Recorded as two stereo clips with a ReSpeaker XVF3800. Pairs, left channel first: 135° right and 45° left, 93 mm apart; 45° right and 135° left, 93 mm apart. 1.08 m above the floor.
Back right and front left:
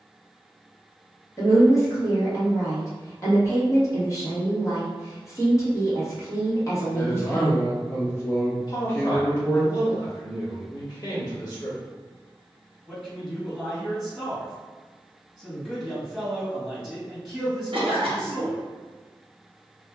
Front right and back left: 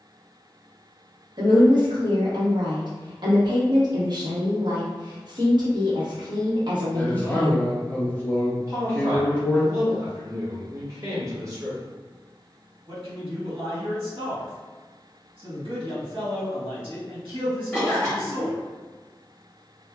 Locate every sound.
1.4 s a woman speaking: 170° left, 1.2 m
6.9 s a man speaking: 100° right, 0.8 m
8.7 s a man speaking: 175° right, 1.4 m
12.9 s a man speaking: 135° left, 1.7 m
17.7 s a cough: 50° left, 0.8 m